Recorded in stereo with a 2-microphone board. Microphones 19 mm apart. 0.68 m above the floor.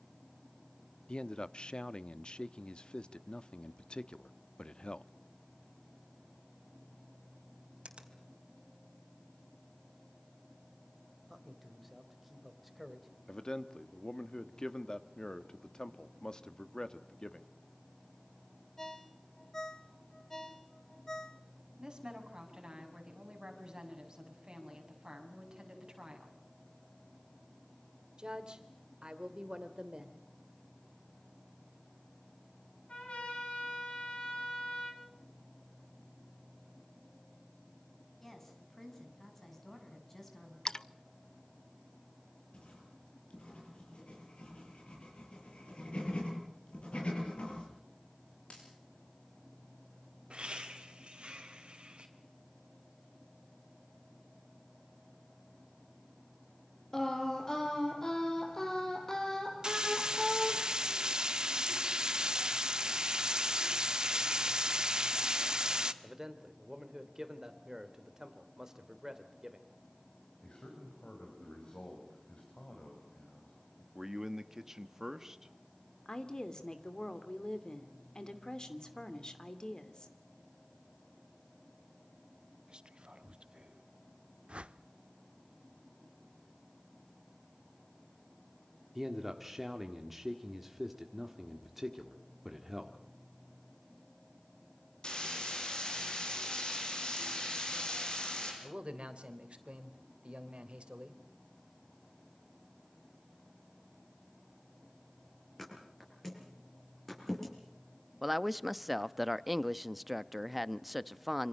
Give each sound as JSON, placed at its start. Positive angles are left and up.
{"t": 1.1, "sound": "a man speaking", "side_deg": 55, "distance_m": 0.8}
{"t": 7.8, "sound": "a finger snap", "side_deg": -85, "distance_m": 3.5}
{"t": 11.3, "sound": "a man speaking", "side_deg": -5, "distance_m": 2.5}
{"t": 13.3, "sound": "a man speaking", "side_deg": 40, "distance_m": 1.3}
{"t": 18.8, "sound": "a ringtone", "side_deg": 25, "distance_m": 1.5}
{"t": 21.8, "sound": "a woman speaking", "side_deg": -40, "distance_m": 6.0}
{"t": 28.2, "sound": "a woman speaking", "side_deg": -50, "distance_m": 2.0}
{"t": 32.9, "sound": "a trumpet", "side_deg": 80, "distance_m": 7.0}
{"t": 38.2, "sound": "a woman speaking", "side_deg": 15, "distance_m": 5.5}
{"t": 40.6, "sound": "a splash", "side_deg": 35, "distance_m": 0.5}
{"t": 42.5, "sound": "writing", "side_deg": 70, "distance_m": 8.0}
{"t": 48.5, "sound": "a dropped coin", "side_deg": 75, "distance_m": 6.0}
{"t": 50.3, "sound": "laughter", "side_deg": -65, "distance_m": 3.0}
{"t": 56.9, "sound": "singing", "side_deg": 30, "distance_m": 5.5}
{"t": 59.6, "sound": "frying", "side_deg": -45, "distance_m": 1.3}
{"t": 66.0, "sound": "a man speaking", "side_deg": -30, "distance_m": 2.5}
{"t": 70.4, "sound": "a man speaking", "side_deg": 70, "distance_m": 5.0}
{"t": 74.0, "sound": "a man speaking", "side_deg": -25, "distance_m": 1.3}
{"t": 76.0, "sound": "a woman speaking", "side_deg": 40, "distance_m": 2.5}
{"t": 82.7, "sound": "whispering", "side_deg": -55, "distance_m": 1.0}
{"t": 84.5, "sound": "a whoosh", "side_deg": -85, "distance_m": 0.6}
{"t": 89.0, "sound": "a man speaking", "side_deg": -10, "distance_m": 1.8}
{"t": 95.0, "sound": "frying", "side_deg": 55, "distance_m": 6.5}
{"t": 98.6, "sound": "a man speaking", "side_deg": -70, "distance_m": 3.0}
{"t": 105.6, "sound": "a thud", "side_deg": 15, "distance_m": 6.5}
{"t": 108.2, "sound": "a woman speaking", "side_deg": -5, "distance_m": 0.7}